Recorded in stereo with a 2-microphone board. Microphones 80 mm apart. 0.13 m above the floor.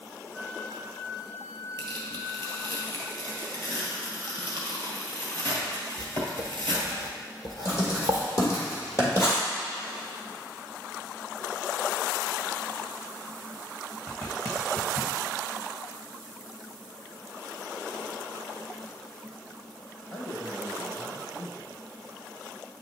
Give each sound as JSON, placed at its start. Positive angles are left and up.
{"t": 0.3, "sound": "a flute", "side_deg": 60, "distance_m": 1.1}
{"t": 1.8, "sound": "tearing paper", "side_deg": 50, "distance_m": 1.7}
{"t": 6.0, "sound": "writing", "side_deg": 60, "distance_m": 1.2}
{"t": 7.7, "sound": "writing", "side_deg": 35, "distance_m": 2.5}
{"t": 14.1, "sound": "a zipper", "side_deg": 25, "distance_m": 1.7}
{"t": 20.1, "sound": "a man speaking", "side_deg": 50, "distance_m": 2.5}